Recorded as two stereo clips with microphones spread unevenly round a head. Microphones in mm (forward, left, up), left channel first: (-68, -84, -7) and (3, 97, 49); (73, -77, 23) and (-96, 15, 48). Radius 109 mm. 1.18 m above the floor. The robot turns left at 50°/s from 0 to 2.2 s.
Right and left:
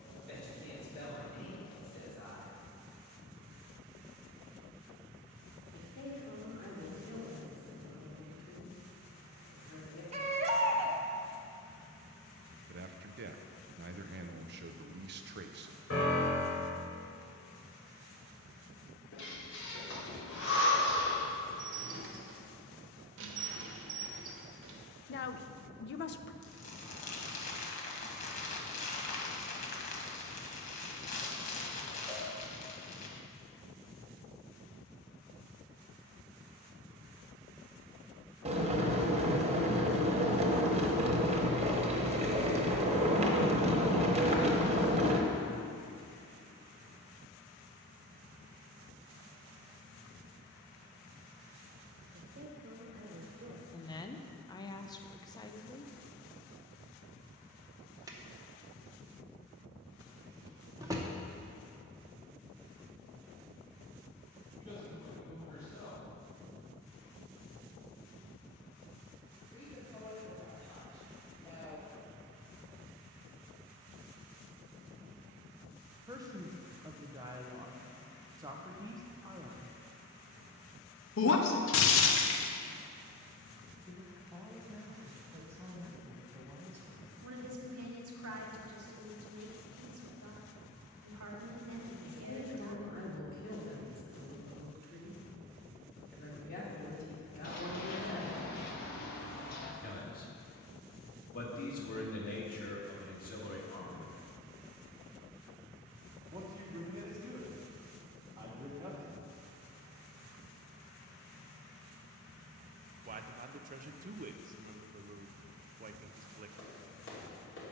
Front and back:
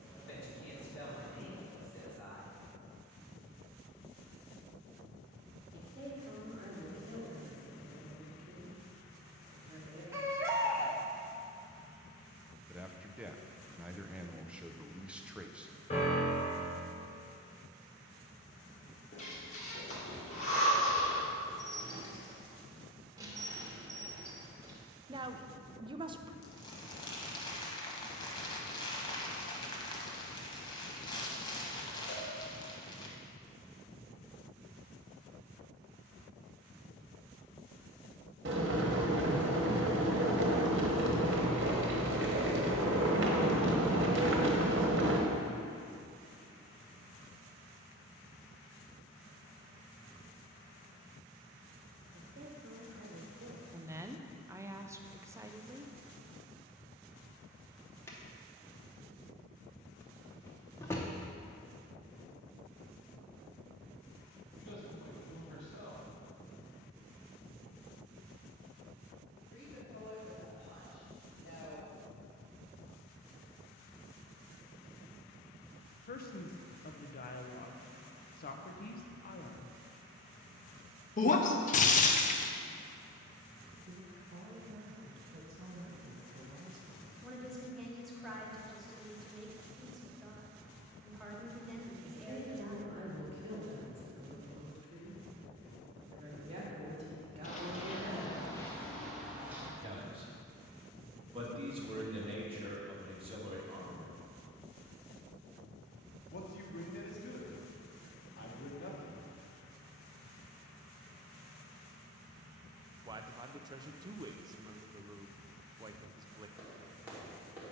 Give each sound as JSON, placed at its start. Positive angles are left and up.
{"t": 0.2, "sound": "a man speaking", "azimuth_deg": -15, "distance_m": 3.0}
{"t": 5.7, "sound": "a woman speaking", "azimuth_deg": -145, "distance_m": 3.0}
{"t": 10.1, "sound": "a baby crying", "azimuth_deg": 85, "distance_m": 0.7}
{"t": 12.7, "sound": "a man speaking", "azimuth_deg": 60, "distance_m": 0.5}
{"t": 15.9, "sound": "a piano", "azimuth_deg": -85, "distance_m": 2.5}
{"t": 19.1, "sound": "breathing", "azimuth_deg": -80, "distance_m": 2.5}
{"t": 21.4, "sound": "dishes clattering", "azimuth_deg": 80, "distance_m": 0.8}
{"t": 25.1, "sound": "a woman speaking", "azimuth_deg": -145, "distance_m": 0.6}
{"t": 26.4, "sound": "crumpling", "azimuth_deg": -80, "distance_m": 1.1}
{"t": 32.1, "sound": "a cowbell", "azimuth_deg": -30, "distance_m": 1.5}
{"t": 38.5, "sound": "boiling", "azimuth_deg": 120, "distance_m": 1.1}
{"t": 52.1, "sound": "a woman speaking", "azimuth_deg": 110, "distance_m": 1.0}
{"t": 53.7, "sound": "a woman speaking", "azimuth_deg": -130, "distance_m": 0.6}
{"t": 58.1, "sound": "a drawer", "azimuth_deg": 50, "distance_m": 0.7}
{"t": 64.6, "sound": "a man speaking", "azimuth_deg": -40, "distance_m": 3.0}
{"t": 69.5, "sound": "a woman speaking", "azimuth_deg": -35, "distance_m": 3.0}
{"t": 76.1, "sound": "a man speaking", "azimuth_deg": -10, "distance_m": 0.7}
{"t": 81.2, "sound": "breaking glass", "azimuth_deg": -80, "distance_m": 0.7}
{"t": 83.9, "sound": "a woman speaking", "azimuth_deg": 160, "distance_m": 1.3}
{"t": 87.2, "sound": "a woman speaking", "azimuth_deg": 60, "distance_m": 1.3}
{"t": 92.0, "sound": "a woman speaking", "azimuth_deg": -150, "distance_m": 2.5}
{"t": 97.4, "sound": "running footsteps", "azimuth_deg": -60, "distance_m": 1.4}
{"t": 99.8, "sound": "a man speaking", "azimuth_deg": -145, "distance_m": 2.0}
{"t": 106.3, "sound": "a man speaking", "azimuth_deg": -10, "distance_m": 1.3}
{"t": 113.0, "sound": "a man speaking", "azimuth_deg": 95, "distance_m": 0.5}
{"t": 116.6, "sound": "a clap", "azimuth_deg": -130, "distance_m": 3.0}